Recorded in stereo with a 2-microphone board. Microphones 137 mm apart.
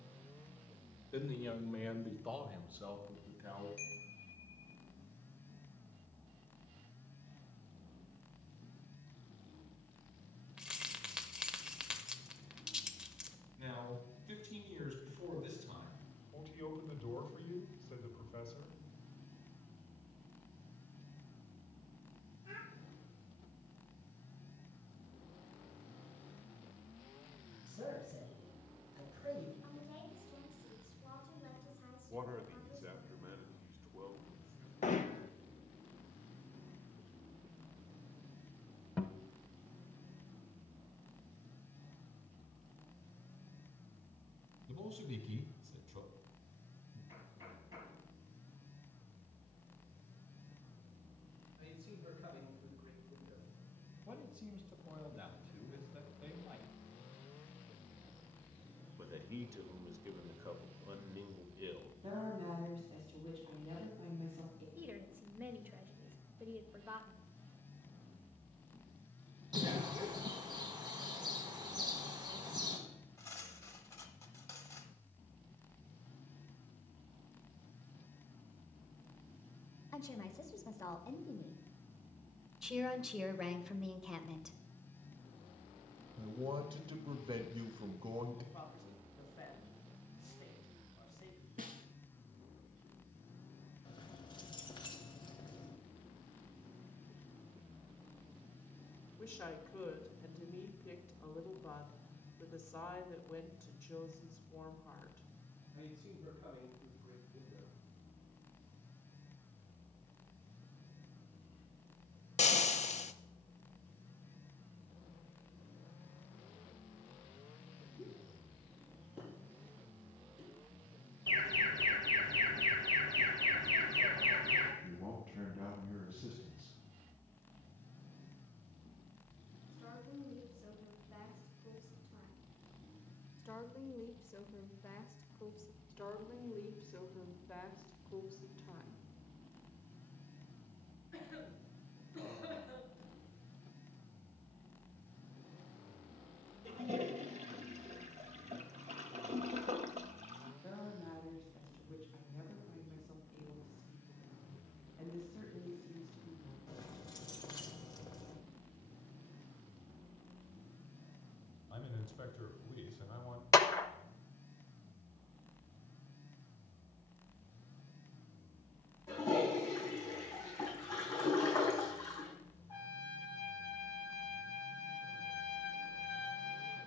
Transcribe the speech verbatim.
Then the young man bethought himself of the towel. Now, fifteen years before this time. Won't he open the door for you? Said the professor. Sir, said he, I pray you. On the day his twin ceased, Walter left his high school. What are these after manatees twelve and fifteen? The Bolsheviki, said Trott. I had seen her coming through the great window. What it seems to boil down to is that they might. But that he to whom is given the cup of unmingled ill. There are matters as to which I never find myself. Peter had seen many tragedies, but he had forgotten them. I'm sure my sisters must all envy me. Cheer on cheer rang from the encampment. I wanted to prevent you from going to property, the family, the state are sacred. Wish I could, and Demi picked a little bud with a sigh that went to Josie's warm heart. I had seen her coming through the great window. You won't turn down your assistance. Startling leaps over vast cliffs of time. Startling leaps over vast cliffs of startling leaps over vast cliffs of time. There are matters as to which I never find myself able to speak about, and this certainly seems to be one. I'm an inspector of police, and I want...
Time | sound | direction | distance
1.1 | a man speaking | 25° left (ahead or behind) | 1.1 m
3.8 | a chime | 10° left (ahead or behind) | 2.5 m
10.6 | keys jangling | 5° right (ahead or behind) | 0.8 m
13.6 | a man speaking | 65° right (ahead or behind) | 3 m
16.3 | a man speaking | 45° left (ahead or behind) | 1.6 m
22.4 | a child speaking | 20° right (ahead or behind) | 6 m
27.7 | a man speaking | 30° right (ahead or behind) | 5 m
29.6 | a woman speaking | 15° left (ahead or behind) | 4 m
32.1 | a man speaking | 20° right (ahead or behind) | 1.1 m
34.8 | hammering | 65° left (ahead or behind) | 0.6 m
39.0 | a guitar | 10° left (ahead or behind) | 0.8 m
44.7 | a man speaking | 55° right (ahead or behind) | 2 m
47.1 | knocking | 25° right (ahead or behind) | 6.5 m
51.6 | a man speaking | 45° right (ahead or behind) | 4 m
54.1 | a man speaking | 10° right (ahead or behind) | 2.0 m
59.0 | a man speaking | 20° right (ahead or behind) | 0.9 m
62.0 | a woman speaking | 45° right (ahead or behind) | 2.5 m
64.8 | a woman speaking | 15° right (ahead or behind) | 1.1 m
69.5 | a bird | 30° right (ahead or behind) | 1.7 m
73.2 | cutlery clinking | 25° left (ahead or behind) | 1.0 m
79.9 | a woman speaking | 25° left (ahead or behind) | 1.1 m
82.6 | a woman speaking | 5° right (ahead or behind) | 1.1 m
86.2 | a man speaking | 35° right (ahead or behind) | 1.1 m
88.5 | a man speaking | 25° left (ahead or behind) | 2.5 m
91.6 | a snare drum | 80° right | 0.8 m
93.8 | keys jangling | 35° left (ahead or behind) | 1.1 m
99.2 | a woman speaking | 20° left (ahead or behind) | 1.2 m
105.7 | a man speaking | 30° right (ahead or behind) | 4.5 m
112.4 | frying | 55° left (ahead or behind) | 0.5 m
118.0 | a pop | 10° right (ahead or behind) | 5.5 m
121.3 | an alarm | 30° right (ahead or behind) | 1.6 m
124.8 | a man speaking | 10° right (ahead or behind) | 2.5 m
129.7 | a woman speaking | 10° right (ahead or behind) | 4.5 m
133.4 | a woman speaking | 15° left (ahead or behind) | 0.9 m
135.9 | a woman speaking | 10° left (ahead or behind) | 1.1 m
141.1 | a cough | 20° left (ahead or behind) | 4.5 m
146.7 | a toilet flushing | 55° right (ahead or behind) | 0.7 m
150.6 | a woman speaking | centre (ahead or behind) | 2.0 m
156.7 | keys jangling | 30° left (ahead or behind) | 0.7 m
161.7 | a man speaking | 35° left (ahead or behind) | 1.5 m
163.5 | a clap | 25° left (ahead or behind) | 0.7 m
169.1 | a toilet flushing | 20° left (ahead or behind) | 3.5 m
172.7 | a trumpet | 15° right (ahead or behind) | 4.5 m